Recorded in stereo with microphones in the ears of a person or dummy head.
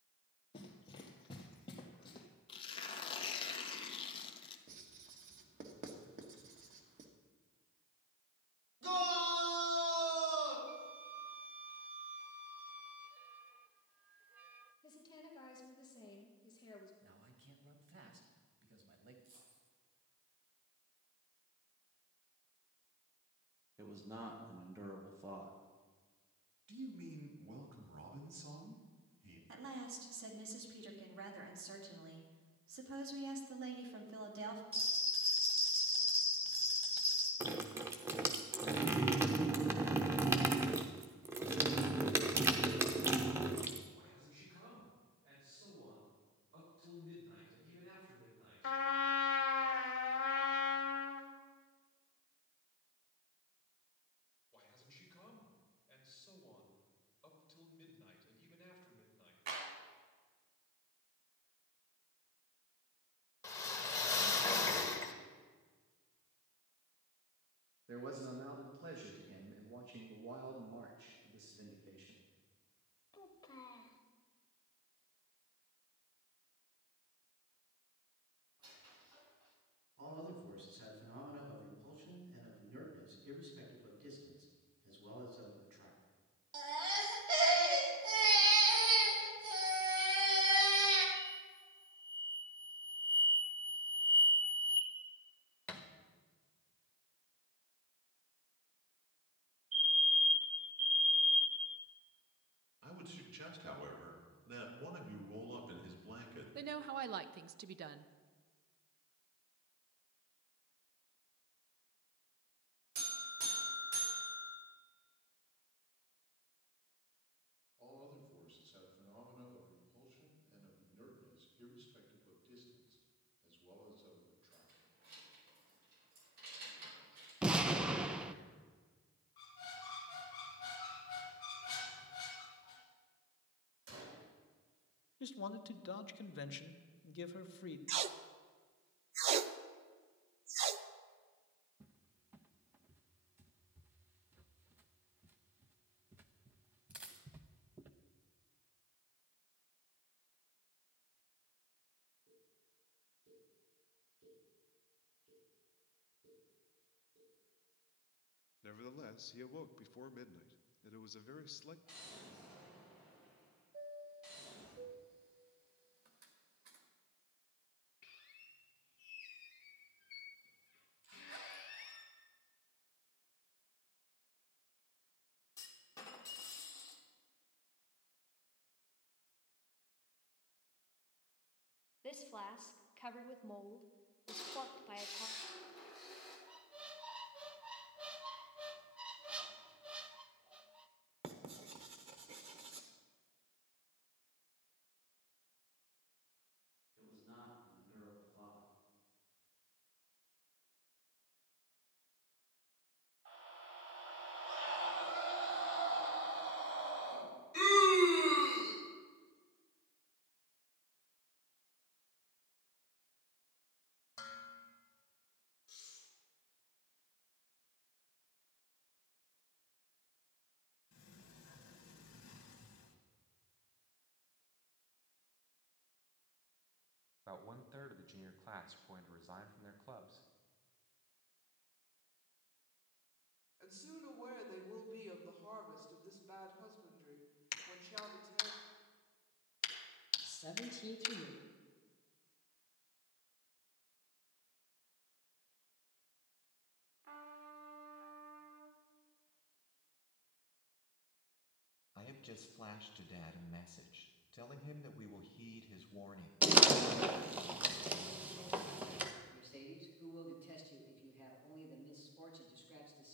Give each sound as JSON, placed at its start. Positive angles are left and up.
{"t": 0.5, "sound": "running footsteps", "side_deg": 25, "distance_m": 1.7}
{"t": 2.5, "sound": "tearing paper", "side_deg": 25, "distance_m": 1.2}
{"t": 4.7, "sound": "writing", "side_deg": -50, "distance_m": 1.3}
{"t": 8.8, "sound": "a shout", "side_deg": -80, "distance_m": 5.5}
{"t": 10.7, "sound": "a flute", "side_deg": -15, "distance_m": 0.6}
{"t": 14.8, "sound": "a woman speaking", "side_deg": 20, "distance_m": 1.4}
{"t": 17.0, "sound": "a man speaking", "side_deg": -60, "distance_m": 1.9}
{"t": 19.2, "sound": "a dropped coin", "side_deg": -60, "distance_m": 6.5}
{"t": 23.8, "sound": "a man speaking", "side_deg": -20, "distance_m": 1.1}
{"t": 26.7, "sound": "a man speaking", "side_deg": -65, "distance_m": 2.5}
{"t": 29.5, "sound": "a woman speaking", "side_deg": -85, "distance_m": 2.5}
{"t": 34.7, "sound": "a bell", "side_deg": -35, "distance_m": 1.0}
{"t": 37.4, "sound": "dripping", "side_deg": -15, "distance_m": 0.6}
{"t": 43.9, "sound": "a man speaking", "side_deg": -85, "distance_m": 5.0}
{"t": 48.6, "sound": "a trumpet", "side_deg": 75, "distance_m": 1.7}
{"t": 54.5, "sound": "a man speaking", "side_deg": 0, "distance_m": 5.0}
{"t": 59.5, "sound": "a clap", "side_deg": -65, "distance_m": 3.0}
{"t": 63.4, "sound": "a whoosh", "side_deg": 10, "distance_m": 1.4}
{"t": 67.9, "sound": "a man speaking", "side_deg": -70, "distance_m": 1.6}
{"t": 73.1, "sound": "a child speaking", "side_deg": 15, "distance_m": 0.7}
{"t": 78.6, "sound": "a squeak", "side_deg": -35, "distance_m": 5.0}
{"t": 80.0, "sound": "a man speaking", "side_deg": -75, "distance_m": 5.0}
{"t": 86.5, "sound": "a baby crying", "side_deg": -35, "distance_m": 2.5}
{"t": 91.2, "sound": "an explosion", "side_deg": 15, "distance_m": 1.3}
{"t": 95.7, "sound": "a thud", "side_deg": 5, "distance_m": 1.3}
{"t": 99.7, "sound": "a fire alarm", "side_deg": -50, "distance_m": 4.0}
{"t": 102.8, "sound": "a man speaking", "side_deg": -60, "distance_m": 2.5}
{"t": 106.5, "sound": "a woman speaking", "side_deg": -60, "distance_m": 0.6}
{"t": 113.0, "sound": "a buzzer", "side_deg": -85, "distance_m": 6.5}
{"t": 117.8, "sound": "a man speaking", "side_deg": -40, "distance_m": 5.5}
{"t": 124.5, "sound": "keys jangling", "side_deg": -65, "distance_m": 4.5}
{"t": 127.4, "sound": "an explosion", "side_deg": -10, "distance_m": 0.7}
{"t": 129.4, "sound": "a squeak", "side_deg": 20, "distance_m": 1.4}
{"t": 133.9, "sound": "a gunshot", "side_deg": -80, "distance_m": 3.5}
{"t": 135.2, "sound": "a man speaking", "side_deg": 65, "distance_m": 0.8}
{"t": 137.9, "sound": "tape being pulled", "side_deg": -40, "distance_m": 0.5}
{"t": 141.8, "sound": "a cupboard door", "side_deg": -20, "distance_m": 0.7}
{"t": 146.9, "sound": "a dropped coin", "side_deg": -10, "distance_m": 1.5}
{"t": 152.3, "sound": "a pop", "side_deg": -85, "distance_m": 7.0}
{"t": 158.6, "sound": "a man speaking", "side_deg": 55, "distance_m": 0.6}
{"t": 161.9, "sound": "an explosion", "side_deg": -10, "distance_m": 6.5}
{"t": 163.7, "sound": "a chime", "side_deg": -60, "distance_m": 1.9}
{"t": 168.0, "sound": "a squeak", "side_deg": 45, "distance_m": 1.9}
{"t": 171.0, "sound": "a zipper", "side_deg": -75, "distance_m": 4.0}
{"t": 175.6, "sound": "a clunk", "side_deg": 15, "distance_m": 1.9}
{"t": 182.0, "sound": "a woman speaking", "side_deg": 5, "distance_m": 1.2}
{"t": 184.3, "sound": "a camera shutter", "side_deg": -5, "distance_m": 4.0}
{"t": 186.5, "sound": "a squeak", "side_deg": -10, "distance_m": 0.7}
{"t": 191.2, "sound": "writing", "side_deg": -35, "distance_m": 0.8}
{"t": 197.0, "sound": "a man speaking", "side_deg": -85, "distance_m": 6.0}
{"t": 203.2, "sound": "a scream", "side_deg": -85, "distance_m": 6.0}
{"t": 207.5, "sound": "a scream", "side_deg": 0, "distance_m": 5.0}
{"t": 214.2, "sound": "dishes clattering", "side_deg": 15, "distance_m": 2.5}
{"t": 215.7, "sound": "breathing", "side_deg": 20, "distance_m": 3.0}
{"t": 220.9, "sound": "a sliding door", "side_deg": 80, "distance_m": 1.5}
{"t": 227.3, "sound": "a man speaking", "side_deg": -20, "distance_m": 0.9}
{"t": 233.6, "sound": "a woman speaking", "side_deg": -20, "distance_m": 3.0}
{"t": 237.5, "sound": "a clap", "side_deg": 45, "distance_m": 1.3}
{"t": 240.2, "sound": "a man speaking", "side_deg": 15, "distance_m": 1.9}
{"t": 247.0, "sound": "a trumpet", "side_deg": -60, "distance_m": 1.5}
{"t": 251.9, "sound": "a man speaking", "side_deg": 20, "distance_m": 0.7}
{"t": 256.4, "sound": "a door slam", "side_deg": -15, "distance_m": 1.0}
{"t": 259.3, "sound": "a man speaking", "side_deg": -15, "distance_m": 4.5}